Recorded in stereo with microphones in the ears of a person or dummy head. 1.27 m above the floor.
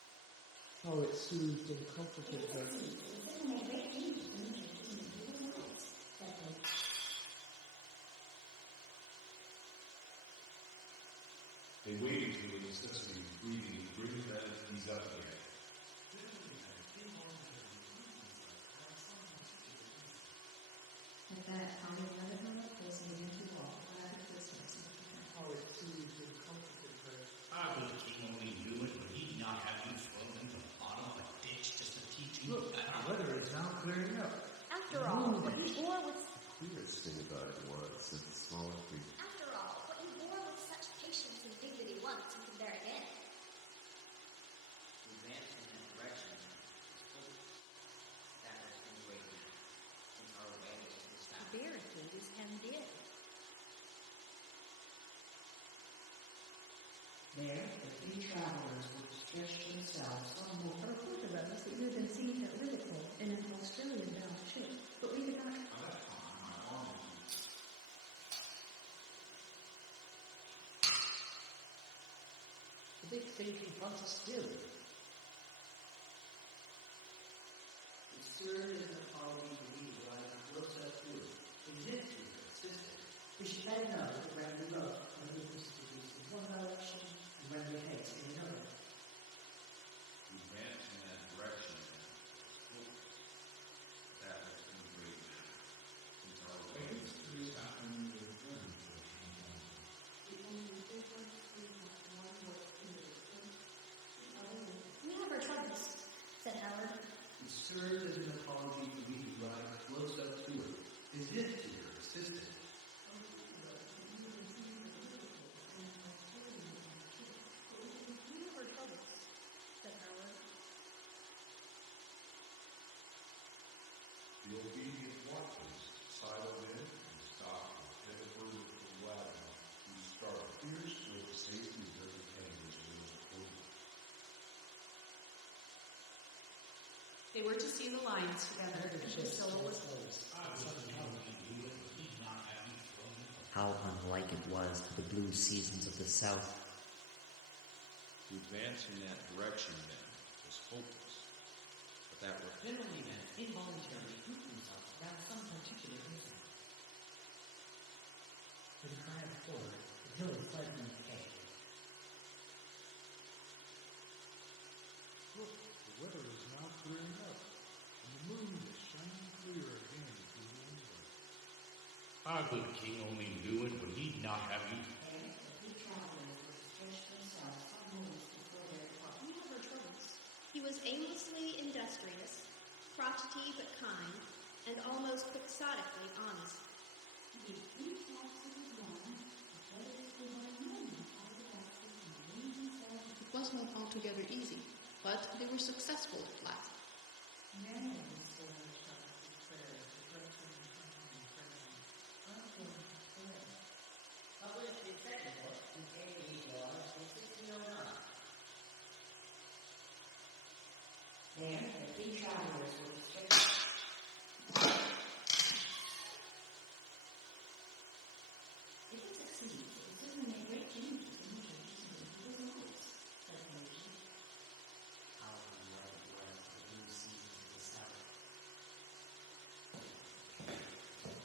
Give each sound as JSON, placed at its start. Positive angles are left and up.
{"t": 0.8, "sound": "a woman speaking", "side_deg": 25, "distance_m": 0.5}
{"t": 2.3, "sound": "a woman speaking", "side_deg": -10, "distance_m": 2.5}
{"t": 6.6, "sound": "cutlery clinking", "side_deg": 20, "distance_m": 1.5}
{"t": 11.8, "sound": "a man speaking", "side_deg": 30, "distance_m": 3.5}
{"t": 16.1, "sound": "a man speaking", "side_deg": 70, "distance_m": 2.5}
{"t": 21.3, "sound": "a woman speaking", "side_deg": 80, "distance_m": 1.5}
{"t": 25.3, "sound": "a woman speaking", "side_deg": -5, "distance_m": 1.5}
{"t": 27.5, "sound": "a man speaking", "side_deg": -65, "distance_m": 1.7}
{"t": 32.5, "sound": "a man speaking", "side_deg": 10, "distance_m": 1.4}
{"t": 34.7, "sound": "a woman speaking", "side_deg": -5, "distance_m": 0.7}
{"t": 36.4, "sound": "a man speaking", "side_deg": 15, "distance_m": 0.6}
{"t": 39.2, "sound": "a woman speaking", "side_deg": -55, "distance_m": 1.2}
{"t": 45.0, "sound": "a man speaking", "side_deg": 5, "distance_m": 2.0}
{"t": 51.4, "sound": "a woman speaking", "side_deg": 60, "distance_m": 0.5}
{"t": 57.3, "sound": "a woman speaking", "side_deg": 50, "distance_m": 2.5}
{"t": 60.8, "sound": "a woman speaking", "side_deg": -45, "distance_m": 1.2}
{"t": 65.7, "sound": "a man speaking", "side_deg": 60, "distance_m": 1.7}
{"t": 67.3, "sound": "tape being pulled", "side_deg": -45, "distance_m": 2.5}
{"t": 73.0, "sound": "a man speaking", "side_deg": -20, "distance_m": 1.2}
{"t": 78.1, "sound": "a man speaking", "side_deg": 35, "distance_m": 2.5}
{"t": 83.4, "sound": "a man speaking", "side_deg": -85, "distance_m": 3.0}
{"t": 90.3, "sound": "a man speaking", "side_deg": 5, "distance_m": 2.5}
{"t": 96.7, "sound": "a man speaking", "side_deg": -30, "distance_m": 2.0}
{"t": 100.2, "sound": "a woman speaking", "side_deg": -5, "distance_m": 3.5}
{"t": 105.0, "sound": "a woman speaking", "side_deg": -40, "distance_m": 1.4}
{"t": 107.4, "sound": "a man speaking", "side_deg": -80, "distance_m": 2.5}
{"t": 113.0, "sound": "a woman speaking", "side_deg": -60, "distance_m": 2.5}
{"t": 118.2, "sound": "a woman speaking", "side_deg": -10, "distance_m": 1.0}
{"t": 124.4, "sound": "a man speaking", "side_deg": -60, "distance_m": 2.0}
{"t": 130.6, "sound": "a man speaking", "side_deg": -40, "distance_m": 2.5}
{"t": 137.3, "sound": "a woman speaking", "side_deg": 80, "distance_m": 0.8}
{"t": 138.7, "sound": "a man speaking", "side_deg": 30, "distance_m": 1.0}
{"t": 140.3, "sound": "a man speaking", "side_deg": -30, "distance_m": 3.5}
{"t": 143.5, "sound": "a man speaking", "side_deg": 45, "distance_m": 0.5}
{"t": 148.3, "sound": "a man speaking", "side_deg": -35, "distance_m": 0.6}
{"t": 152.6, "sound": "a man speaking", "side_deg": 30, "distance_m": 1.3}
{"t": 158.8, "sound": "a man speaking", "side_deg": 15, "distance_m": 1.5}
{"t": 165.3, "sound": "a man speaking", "side_deg": 30, "distance_m": 0.7}
{"t": 172.2, "sound": "a man speaking", "side_deg": 10, "distance_m": 0.9}
{"t": 175.0, "sound": "a woman speaking", "side_deg": -85, "distance_m": 2.5}
{"t": 179.2, "sound": "a woman speaking", "side_deg": 40, "distance_m": 0.7}
{"t": 180.5, "sound": "a woman speaking", "side_deg": 40, "distance_m": 0.6}
{"t": 187.3, "sound": "a woman speaking", "side_deg": -30, "distance_m": 3.0}
{"t": 193.2, "sound": "a woman speaking", "side_deg": 50, "distance_m": 0.6}
{"t": 197.5, "sound": "a woman speaking", "side_deg": -10, "distance_m": 2.0}
{"t": 204.4, "sound": "a man speaking", "side_deg": 15, "distance_m": 2.0}
{"t": 211.3, "sound": "a woman speaking", "side_deg": -25, "distance_m": 3.5}
{"t": 213.3, "sound": "a crack", "side_deg": 20, "distance_m": 0.8}
{"t": 215.7, "sound": "a cupboard door", "side_deg": -35, "distance_m": 2.0}
{"t": 218.9, "sound": "a woman speaking", "side_deg": -80, "distance_m": 2.0}
{"t": 225.2, "sound": "a man speaking", "side_deg": -85, "distance_m": 3.5}
{"t": 229.7, "sound": "footsteps", "side_deg": -60, "distance_m": 3.0}